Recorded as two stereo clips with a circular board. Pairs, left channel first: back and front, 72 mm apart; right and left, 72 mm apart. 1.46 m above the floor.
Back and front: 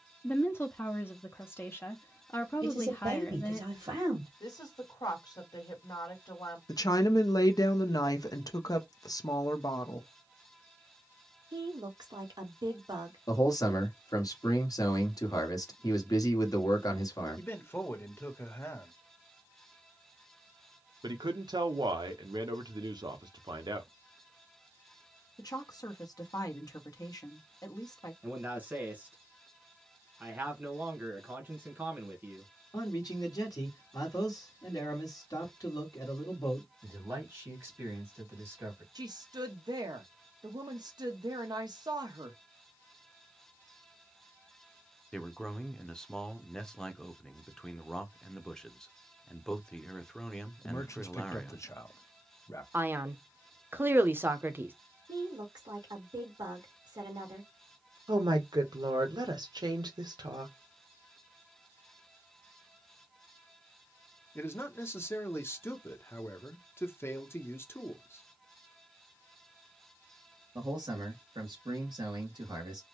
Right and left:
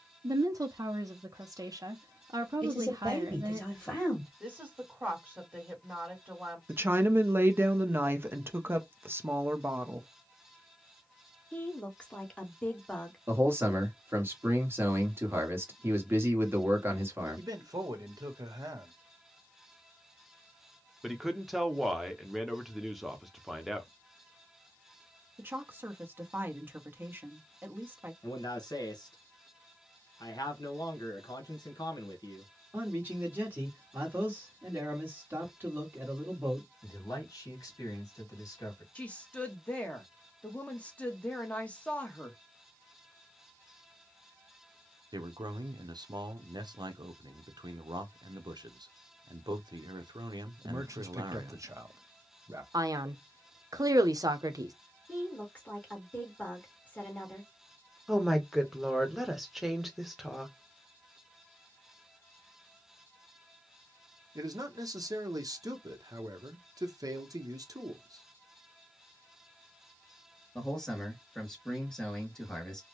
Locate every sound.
0.2 s a woman speaking: 125° left, 0.7 m
2.6 s a man speaking: 15° right, 1.8 m
4.4 s a woman speaking: 160° left, 1.5 m
6.7 s a woman speaking: 150° left, 0.6 m
11.5 s a woman speaking: 15° right, 1.2 m
13.3 s a man speaking: 150° left, 1.2 m
17.4 s a man speaking: 120° left, 1.2 m
21.0 s a man speaking: 5° left, 0.8 m
25.4 s a woman speaking: 150° left, 1.0 m
28.2 s a man speaking: 65° right, 1.5 m
32.7 s a man speaking: 150° left, 1.3 m
36.8 s a man speaking: 50° right, 2.0 m
39.0 s a woman speaking: 20° right, 1.0 m
45.1 s a man speaking: 95° left, 0.7 m
50.6 s a man speaking: 135° left, 0.9 m
52.7 s a man speaking: 60° left, 0.6 m
55.1 s a woman speaking: 20° right, 1.7 m
58.1 s a woman speaking: 5° left, 1.0 m
64.3 s a man speaking: 125° left, 0.9 m
70.5 s a man speaking: 10° right, 2 m